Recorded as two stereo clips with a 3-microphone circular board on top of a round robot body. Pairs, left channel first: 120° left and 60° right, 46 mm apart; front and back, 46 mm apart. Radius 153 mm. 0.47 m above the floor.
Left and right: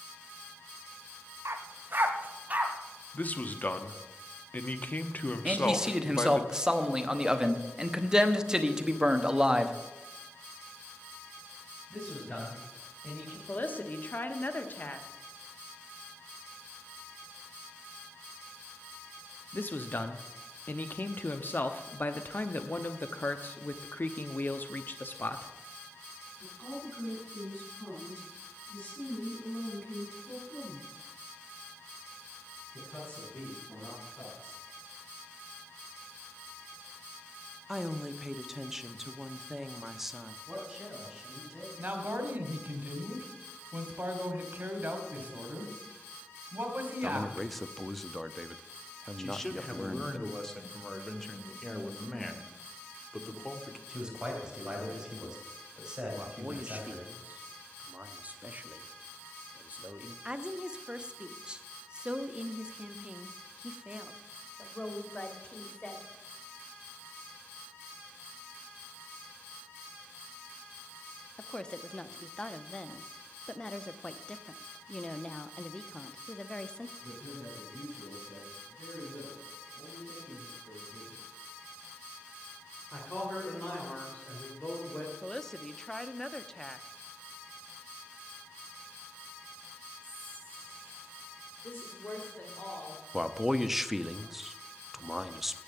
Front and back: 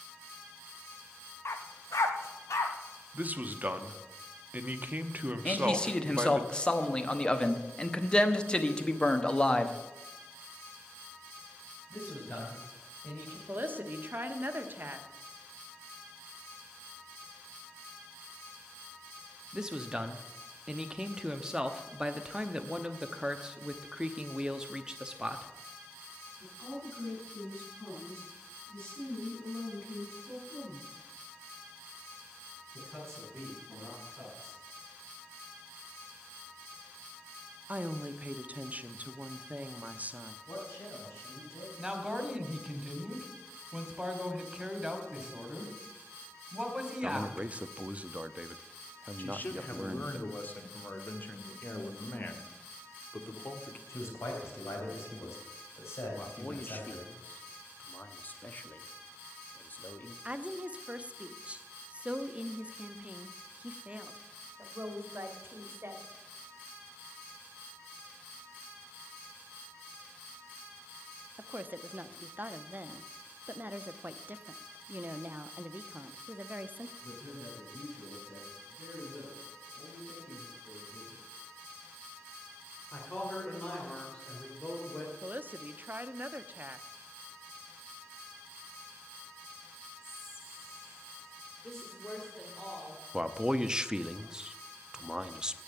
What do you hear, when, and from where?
1.4 s a dog barking: 30° right, 0.7 m; by 2.7 s 5° left, 1.6 m
3.1 s a man speaking: 150° left, 1.2 m
5.5 s a man speaking: 15° right, 1.3 m
11.9 s a man speaking: 55° left, 3.5 m
13.5 s a woman speaking: 155° left, 1.4 m
19.5 s a man speaking: 110° left, 0.9 m
26.4 s a woman speaking: 70° left, 5 m
32.7 s a man speaking: 80° left, 7.5 m
37.7 s a woman speaking: 140° right, 0.9 m
40.5 s a man speaking: 30° left, 5.5 m
41.8 s a man speaking: 100° right, 1.7 m
47.0 s a man speaking: 150° right, 0.7 m
49.2 s a man speaking: 45° left, 1.7 m
53.9 s a man speaking: 15° left, 3.5 m
56.2 s a man speaking: 25° right, 1.1 m
60.2 s a woman speaking: 120° right, 1.0 m
64.6 s a woman speaking: 175° right, 1.9 m
71.4 s a woman speaking: 175° right, 0.8 m
77.0 s a man speaking: 85° left, 5.5 m
82.9 s a man speaking: 70° left, 3 m
85.2 s a woman speaking: 160° right, 0.8 m
90.0 s whispering: 15° right, 2.5 m
91.6 s a woman speaking: 80° left, 2.5 m
93.1 s a man speaking: 130° right, 0.8 m